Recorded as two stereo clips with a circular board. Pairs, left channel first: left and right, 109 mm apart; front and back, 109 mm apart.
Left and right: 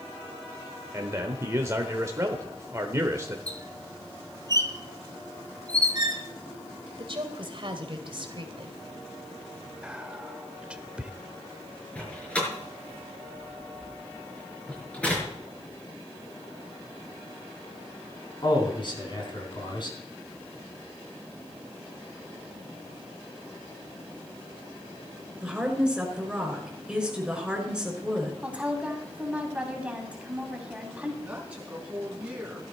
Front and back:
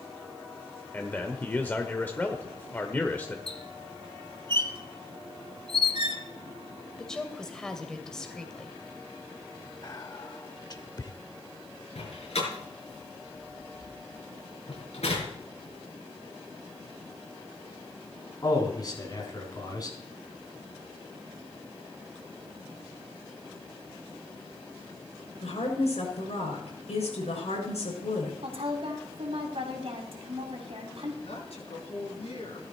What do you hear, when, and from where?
0.9 s a man speaking: 60° right, 1.1 m
3.5 s a squeak: 140° right, 1.3 m
7.0 s a woman speaking: 85° right, 2 m
9.8 s whispering: 15° right, 1.1 m
11.9 s a door slam: 15° left, 5.5 m
18.4 s a man speaking: 50° left, 4 m
25.4 s a woman speaking: 5° right, 5.5 m
28.4 s a woman speaking: 165° right, 3.5 m
31.2 s a woman speaking: 10° right, 4 m